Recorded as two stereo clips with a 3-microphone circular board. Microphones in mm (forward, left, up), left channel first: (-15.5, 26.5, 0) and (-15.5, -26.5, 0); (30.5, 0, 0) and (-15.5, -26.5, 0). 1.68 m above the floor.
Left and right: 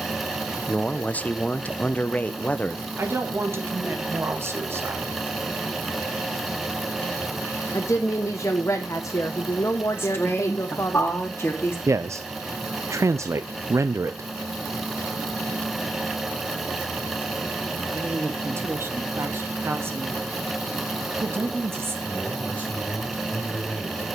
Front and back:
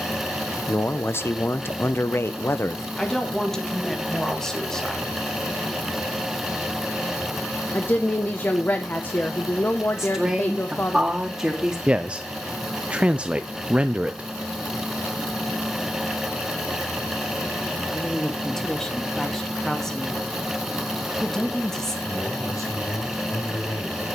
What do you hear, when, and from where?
0.7 s a man speaking: 40° left, 0.7 m
3.0 s a woman speaking: 50° right, 2.5 m
7.7 s a woman speaking: 75° left, 1.0 m
10.0 s a woman speaking: 140° left, 1.9 m
11.9 s a man speaking: 85° right, 0.5 m
17.8 s a woman speaking: 50° right, 2 m
22.1 s a man speaking: 30° left, 7 m